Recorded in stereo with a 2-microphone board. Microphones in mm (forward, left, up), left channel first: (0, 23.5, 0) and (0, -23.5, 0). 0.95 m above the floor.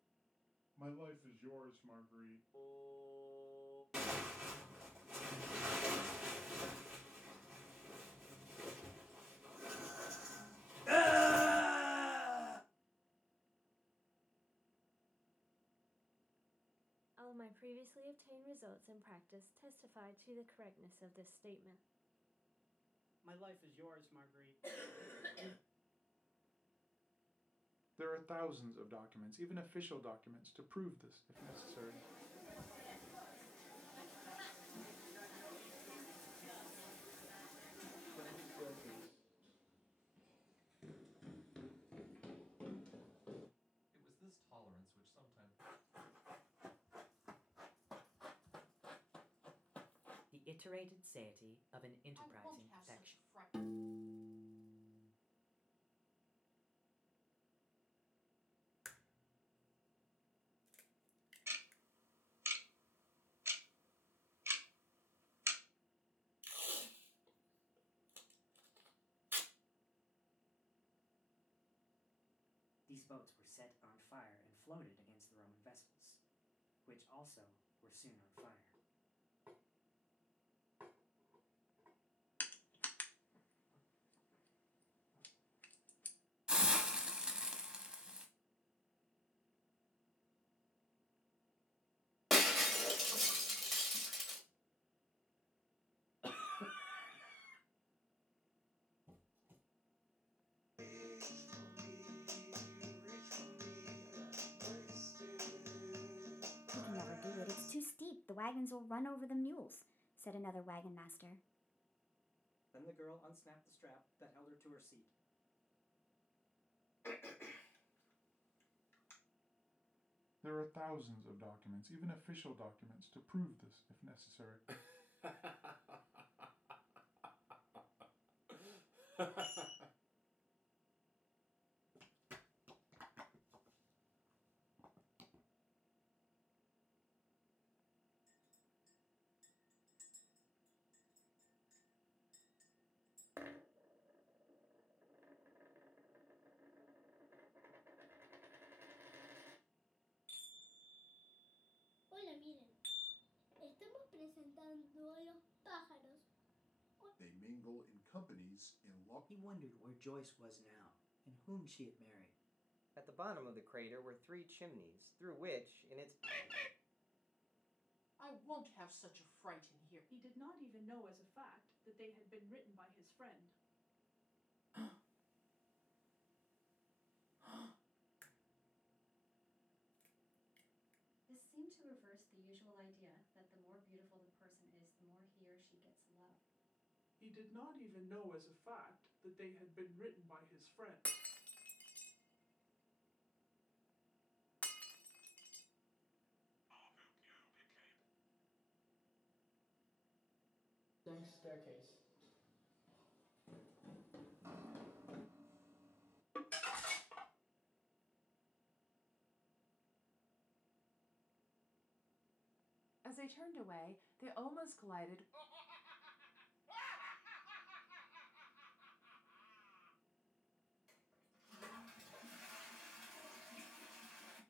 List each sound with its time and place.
0.8 s a man speaking: 30° right (ahead or behind), 1.5 m
2.5 s singing: 70° left (ahead or behind), 1.7 m
3.9 s tearing paper: 10° right (ahead or behind), 2.5 m
10.9 s a shout: 5° left (ahead or behind), 1.6 m
17.2 s a woman speaking: 50° right (ahead or behind), 0.5 m
23.2 s a man speaking: 35° right (ahead or behind), 1.1 m
24.6 s a cough: 60° left (ahead or behind), 2 m
28.0 s a man speaking: 35° right (ahead or behind), 0.8 m
31.4 s frying: 10° left (ahead or behind), 1.7 m
38.2 s footsteps: 25° right (ahead or behind), 3 m; by 43.5 s 30° left (ahead or behind), 2.5 m
43.9 s a man speaking: 5° right (ahead or behind), 4 m
45.6 s running footsteps: 15° right (ahead or behind), 2.5 m; by 50.2 s 35° left (ahead or behind), 1.1 m
50.3 s a man speaking: 35° right (ahead or behind), 0.8 m
52.1 s a woman speaking: 5° right (ahead or behind), 3.5 m
53.5 s a piano: 10° right (ahead or behind), 0.6 m
58.9 s a crack: 5° right (ahead or behind), 0.8 m
61.5 s ticking: 60° right (ahead or behind), 0.8 m
66.4 s tape being pulled: 45° right (ahead or behind), 1.1 m
72.9 s a man speaking: 75° left (ahead or behind), 1.3 m
78.4 s dishes clattering: 35° right (ahead or behind), 2.5 m
82.4 s crushing: 40° left (ahead or behind), 0.6 m
86.5 s a hiss: 15° right (ahead or behind), 0.8 m
92.3 s breaking glass: centre (ahead or behind), 1.4 m
96.2 s a cough: 30° left (ahead or behind), 0.9 m
99.1 s a squeak: 35° right (ahead or behind), 1.7 m
100.8 s a guitar: 80° right, 0.6 m
106.8 s a woman speaking: 40° left (ahead or behind), 0.5 m
112.7 s a man speaking: 70° left (ahead or behind), 1.4 m
117.0 s throat clearing: 60° left (ahead or behind), 2 m
120.4 s a man speaking: 35° right (ahead or behind), 0.7 m
124.7 s laughter: 40° right (ahead or behind), 0.9 m
129.4 s a chime: 35° right (ahead or behind), 0.9 m
131.9 s footsteps: 35° right (ahead or behind), 3.5 m; by 135.5 s 40° right (ahead or behind), 1.3 m
138.3 s a clink: 15° right (ahead or behind), 3.5 m
143.4 s a dropped coin: 50° right (ahead or behind), 0.9 m
150.3 s a chime: 50° left (ahead or behind), 1.6 m
152.1 s a child speaking: centre (ahead or behind), 1.8 m
157.2 s a man speaking: 60° left (ahead or behind), 1.1 m
159.3 s a man speaking: 10° left (ahead or behind), 1.6 m
163.0 s a man speaking: 55° right (ahead or behind), 0.7 m
166.2 s a bird: 25° left (ahead or behind), 0.5 m
168.2 s a woman speaking: 40° left (ahead or behind), 1.6 m
170.1 s a woman speaking: 15° right (ahead or behind), 3 m
174.7 s a gasp: 40° right (ahead or behind), 1.2 m
178.2 s a crack: 25° left (ahead or behind), 0.8 m
181.3 s a woman speaking: 25° right (ahead or behind), 3.5 m
187.2 s a woman speaking: 15° right (ahead or behind), 3 m
191.1 s breaking glass: 35° left (ahead or behind), 0.6 m
196.7 s whispering: centre (ahead or behind), 1.0 m
201.1 s footsteps: 5° left (ahead or behind), 1.7 m; by 205.2 s 65° left (ahead or behind), 2.0 m
204.2 s dripping: 70° right (ahead or behind), 0.7 m
206.3 s crumpling: 30° left (ahead or behind), 1.6 m
213.0 s a woman speaking: 40° left (ahead or behind), 0.8 m
215.3 s laughter: 65° left (ahead or behind), 2.5 m
220.9 s a toilet flushing: 5° right (ahead or behind), 2 m